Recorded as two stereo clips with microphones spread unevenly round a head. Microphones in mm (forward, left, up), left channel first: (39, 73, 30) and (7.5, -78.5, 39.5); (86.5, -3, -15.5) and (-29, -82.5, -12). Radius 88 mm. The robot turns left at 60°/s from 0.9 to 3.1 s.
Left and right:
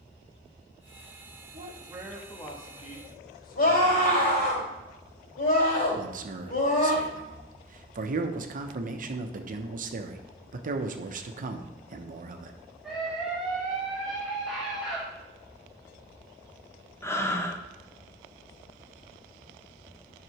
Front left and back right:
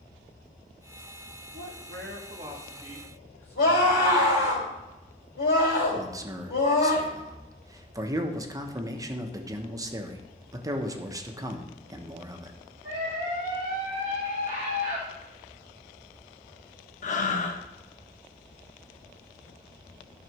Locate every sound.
1.5 s a man speaking: 155° right, 1.3 m; by 4.6 s 115° left, 1.3 m
3.6 s a scream: 45° left, 4.5 m
6.0 s a man speaking: 85° right, 1.0 m
12.8 s a scream: 165° left, 1.6 m
17.0 s breathing: 5° left, 0.8 m